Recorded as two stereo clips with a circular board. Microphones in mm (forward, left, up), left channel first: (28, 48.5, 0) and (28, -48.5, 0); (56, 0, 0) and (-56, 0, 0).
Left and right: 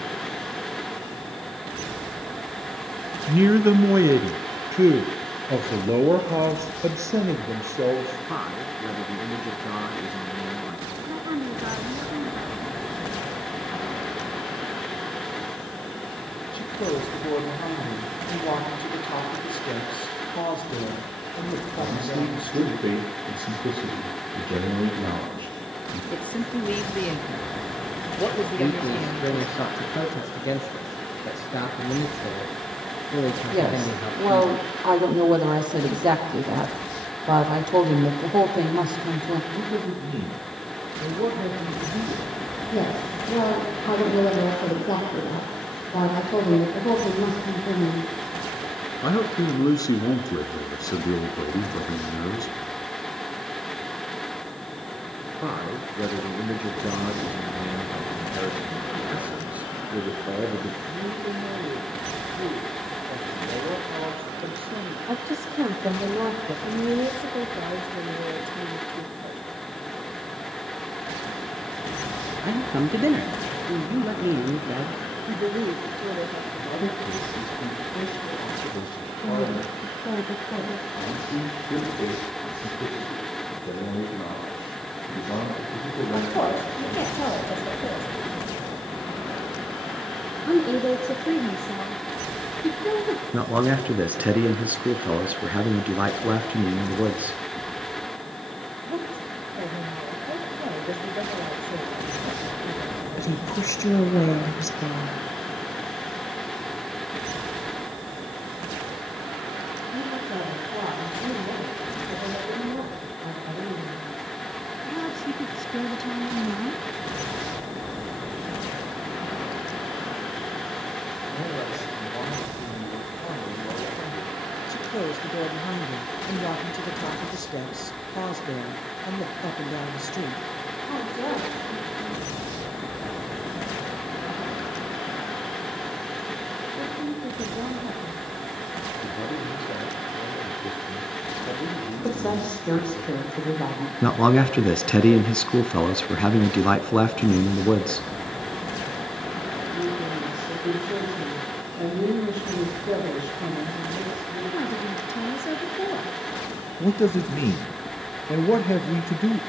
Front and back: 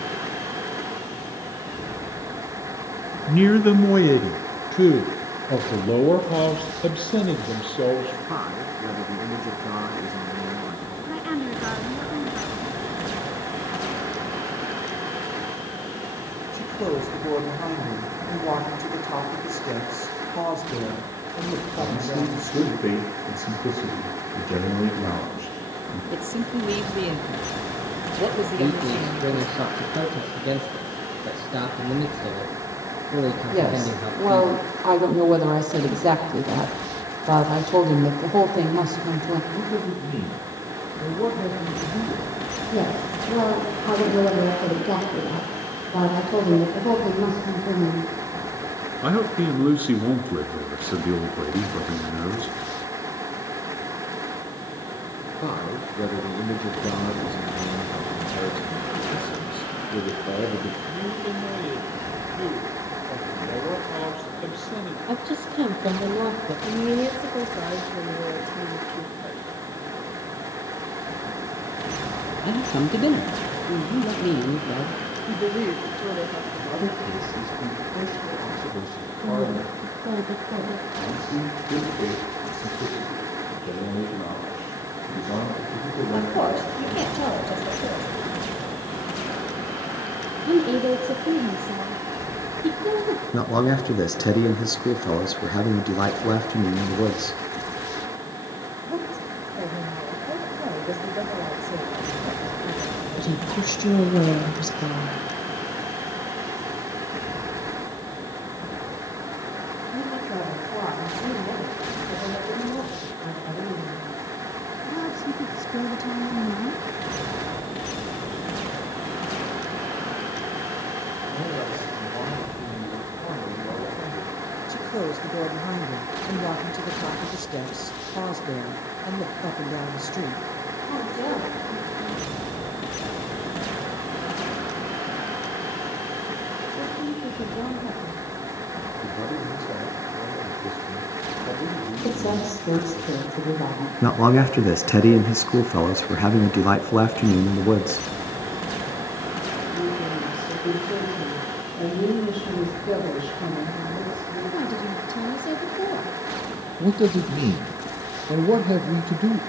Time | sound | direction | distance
3.3 | a man speaking | 65° right | 1.3 m
8.3 | a man speaking | 155° right | 1.4 m
11.1 | a woman speaking | 105° right | 2 m
16.5 | a man speaking | 60° left | 5 m
21.8 | a man speaking | 60° right | 5 m
26.1 | a man speaking | 165° left | 2.5 m
28.6 | a man speaking | 140° left | 2.5 m
33.5 | a woman speaking | 130° right | 6 m
39.5 | a man speaking | 65° right | 5 m
42.7 | a woman speaking | 45° left | 5.5 m
49.0 | a man speaking | 115° left | 2 m
55.4 | a man speaking | 20° right | 2 m
60.9 | a man speaking | 90° right | 4 m
65.1 | a woman speaking | 145° right | 4.5 m
66.6 | a woman speaking | 100° right | 2.5 m
72.4 | a man speaking | 30° right | 2 m
75.3 | a woman speaking | 85° right | 3 m
76.6 | a man speaking | 55° left | 6 m
79.2 | a woman speaking | 165° left | 3 m
80.9 | a man speaking | 25° left | 9 m
86.1 | a woman speaking | 25° left | 4.5 m
90.5 | a woman speaking | 175° left | 2.5 m
93.3 | a man speaking | 25° right | 1.9 m
98.8 | a woman speaking | 120° right | 5 m
103.2 | a woman speaking | 40° left | 2 m
109.9 | a woman speaking | 60° right | 9 m
114.9 | a woman speaking | 5° left | 1.3 m
121.3 | a man speaking | 35° left | 7.5 m
124.7 | a man speaking | 50° left | 2 m
130.8 | a woman speaking | 20° left | 10 m
136.8 | a woman speaking | 45° right | 5.5 m
139.0 | a man speaking | 55° left | 5 m
142.0 | a woman speaking | 10° left | 8 m
144.0 | a man speaking | 25° left | 1.1 m
149.7 | a woman speaking | 45° right | 9.5 m
154.5 | a woman speaking | 30° left | 2.5 m
156.8 | a man speaking | 150° left | 2.0 m